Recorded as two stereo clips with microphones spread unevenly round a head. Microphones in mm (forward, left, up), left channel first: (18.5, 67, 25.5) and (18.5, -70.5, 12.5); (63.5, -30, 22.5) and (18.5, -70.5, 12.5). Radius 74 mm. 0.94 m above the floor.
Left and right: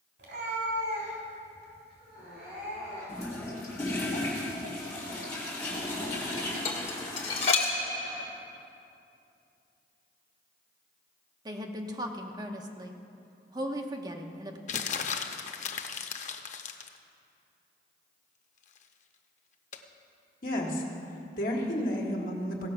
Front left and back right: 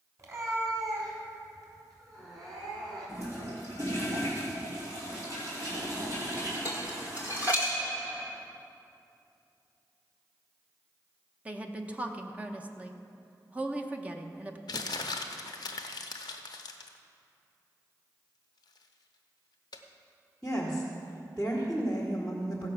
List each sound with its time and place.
0.2 s a cat meowing: 100° right, 3 m; by 3.4 s 130° right, 4.5 m
3.1 s a toilet flushing: 165° left, 3 m
6.7 s dishes clattering: 140° left, 1.4 m
11.4 s a woman speaking: 110° right, 0.9 m
14.7 s crumpling: 55° left, 0.7 m
20.4 s a woman speaking: 125° left, 1.8 m